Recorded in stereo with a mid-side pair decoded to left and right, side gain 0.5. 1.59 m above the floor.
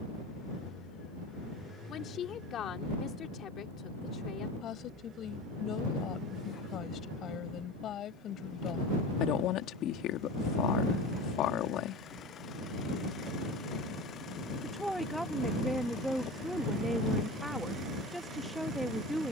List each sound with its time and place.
1.9 s a woman speaking: 55° left
4.6 s a woman speaking: 55° left
9.2 s a woman speaking: 70° left
14.6 s a woman speaking: 5° right